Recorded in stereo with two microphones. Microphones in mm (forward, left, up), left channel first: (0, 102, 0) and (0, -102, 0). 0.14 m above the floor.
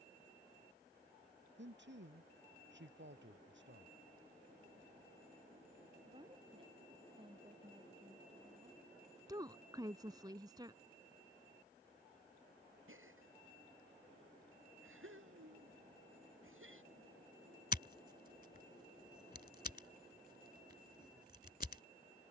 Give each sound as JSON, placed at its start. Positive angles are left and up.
{"t": 1.6, "sound": "a man speaking", "side_deg": -65}
{"t": 6.1, "sound": "a woman speaking", "side_deg": -25}
{"t": 9.3, "sound": "a woman speaking", "side_deg": -20}
{"t": 12.9, "sound": "a gasp", "side_deg": -80}
{"t": 17.7, "sound": "scissors", "side_deg": 50}